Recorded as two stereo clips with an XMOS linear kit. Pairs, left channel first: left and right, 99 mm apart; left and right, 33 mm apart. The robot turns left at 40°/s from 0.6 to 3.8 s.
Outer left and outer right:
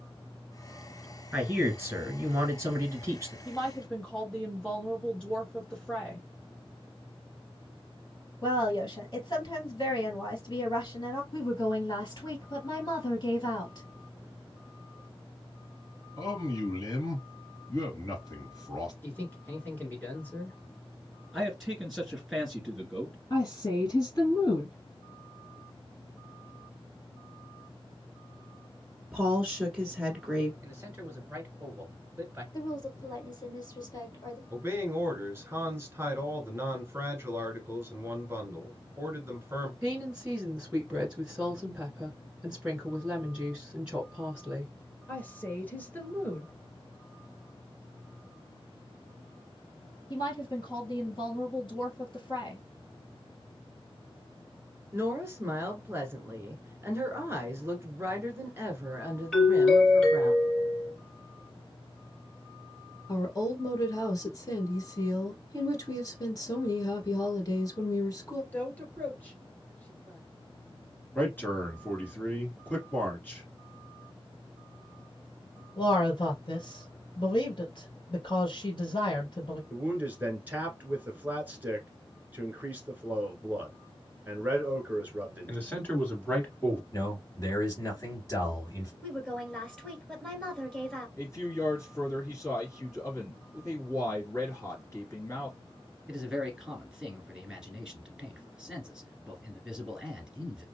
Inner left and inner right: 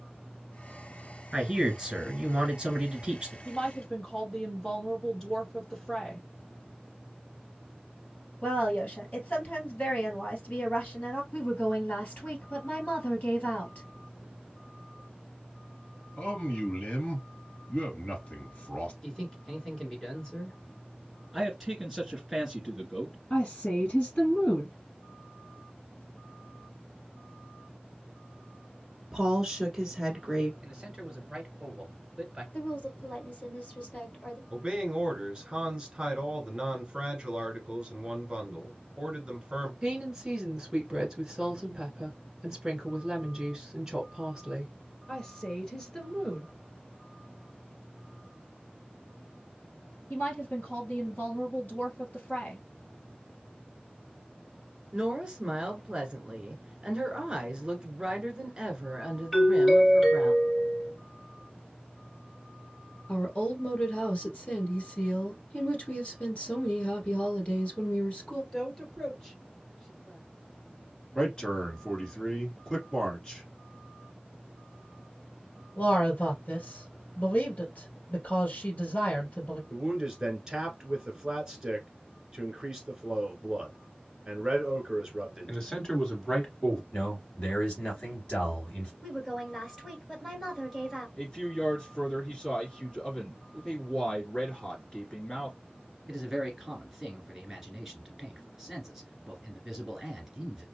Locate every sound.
1.3 s a man speaking: 30° right, 1.5 m; by 3.4 s 110° right, 1.5 m
3.5 s a woman speaking: 10° left (ahead or behind), 1.6 m
8.4 s a woman speaking: 45° left (ahead or behind), 2 m
11.3 s a woman speaking: 45° left (ahead or behind), 2 m
16.2 s a man speaking: 40° left (ahead or behind), 1.8 m
19.0 s a man speaking: 20° left (ahead or behind), 1.6 m
21.3 s a man speaking: centre (ahead or behind), 2.0 m
23.3 s a woman speaking: 40° left (ahead or behind), 1.9 m
29.1 s a woman speaking: 10° right (ahead or behind), 1.1 m
30.6 s a man speaking: 20° right (ahead or behind), 1.6 m
32.5 s a woman speaking: 40° left (ahead or behind), 1.9 m
34.5 s a man speaking: 25° right (ahead or behind), 1.3 m
39.8 s a woman speaking: 10° right (ahead or behind), 1.1 m
45.1 s a woman speaking: 20° left (ahead or behind), 1.5 m
50.1 s a woman speaking: 55° left (ahead or behind), 1.8 m
54.9 s a woman speaking: 25° right (ahead or behind), 1.1 m
59.3 s a doorbell: 5° left (ahead or behind), 2.0 m
63.1 s a woman speaking: 40° left (ahead or behind), 1.6 m
68.5 s a woman speaking: 15° left (ahead or behind), 1.9 m
71.2 s a man speaking: 20° left (ahead or behind), 1.5 m
75.8 s a man speaking: 45° left (ahead or behind), 1.5 m
79.7 s a man speaking: 20° right (ahead or behind), 1.3 m
85.5 s a man speaking: 20° left (ahead or behind), 1.6 m
86.9 s a man speaking: 35° left (ahead or behind), 2 m
89.0 s a woman speaking: 10° left (ahead or behind), 1.5 m
91.2 s a man speaking: 30° left (ahead or behind), 1.8 m
96.1 s a man speaking: 5° right (ahead or behind), 1.6 m